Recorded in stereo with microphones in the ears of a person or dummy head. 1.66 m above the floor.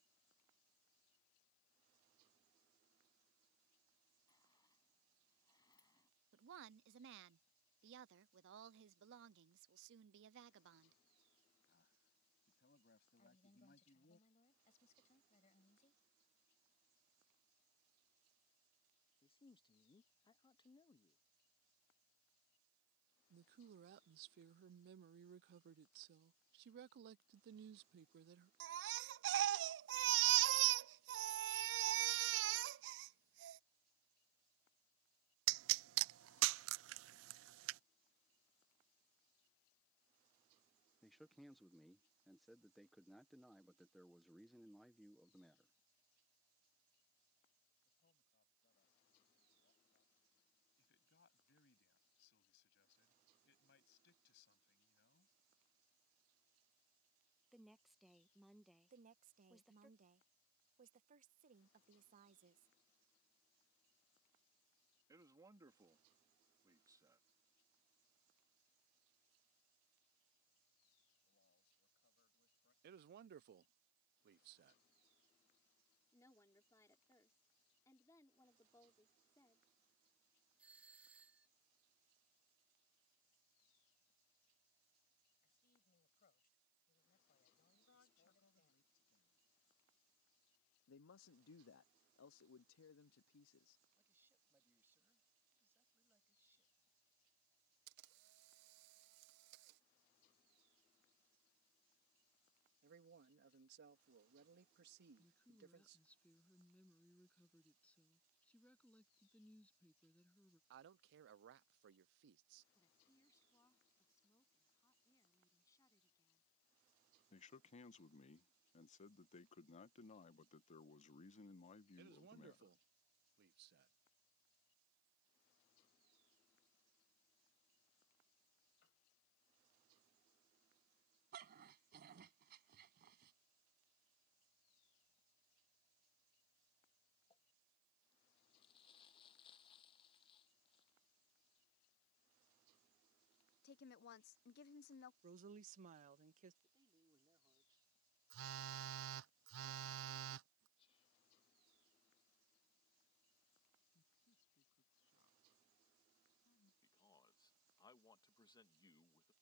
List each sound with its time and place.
4.3 s a sliding door: 25° left (ahead or behind)
6.3 s a woman speaking: 70° right (ahead or behind)
11.7 s a man speaking: 60° left (ahead or behind)
13.2 s a woman speaking: 40° left (ahead or behind)
19.2 s a man speaking: 25° left (ahead or behind)
23.3 s a woman speaking: 60° right (ahead or behind)
28.6 s a baby crying: 70° right (ahead or behind)
35.5 s a pop: 80° right
41.0 s a man speaking: centre (ahead or behind)
47.9 s a man speaking: 60° left (ahead or behind)
50.8 s a man speaking: 70° left (ahead or behind)
57.5 s a woman speaking: centre (ahead or behind)
58.9 s a woman speaking: 45° right (ahead or behind)
65.1 s a man speaking: 20° right (ahead or behind)
71.3 s a man speaking: 70° left (ahead or behind)
72.8 s a man speaking: 55° right (ahead or behind)
76.1 s a woman speaking: 20° left (ahead or behind)
80.6 s a doorbell: 10° right (ahead or behind)
85.4 s a man speaking: 45° left (ahead or behind)
87.7 s a woman speaking: 75° left (ahead or behind)
90.9 s a man speaking: 80° left
94.0 s a man speaking: 15° right (ahead or behind)
97.9 s a camera shutter: 65° right (ahead or behind)
102.8 s a man speaking: 60° right (ahead or behind)
105.2 s a woman speaking: 5° left (ahead or behind)
110.7 s a man speaking: 70° right (ahead or behind)
112.7 s a woman speaking: 20° left (ahead or behind)
117.3 s a man speaking: 40° left (ahead or behind)
122.0 s a man speaking: 60° right (ahead or behind)
128.8 s a piano: 70° left (ahead or behind)
131.3 s a dog barking: 55° right (ahead or behind)
137.3 s crumpling: 30° left (ahead or behind)
143.6 s a woman speaking: 55° left (ahead or behind)
145.2 s a woman speaking: 45° right (ahead or behind)
146.6 s a man speaking: 20° right (ahead or behind)
148.3 s a phone buzzing: 75° right (ahead or behind)
150.8 s whispering: 35° left (ahead or behind)
153.9 s a woman speaking: 75° left (ahead or behind)
156.8 s a man speaking: 25° left (ahead or behind)